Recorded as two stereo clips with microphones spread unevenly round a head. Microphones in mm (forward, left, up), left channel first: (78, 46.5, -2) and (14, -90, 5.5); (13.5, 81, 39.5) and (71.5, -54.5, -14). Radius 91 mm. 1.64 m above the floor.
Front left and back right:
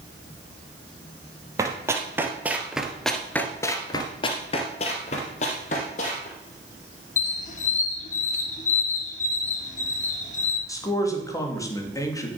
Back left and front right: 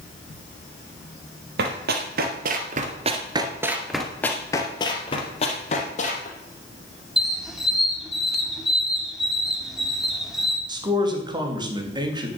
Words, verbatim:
Scores of congressmen anxious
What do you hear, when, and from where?
1.6 s running footsteps: 50° right, 2.5 m; by 6.3 s 115° left, 3.5 m
7.2 s a squeak: 30° left, 2 m
10.7 s a man speaking: 5° right, 3 m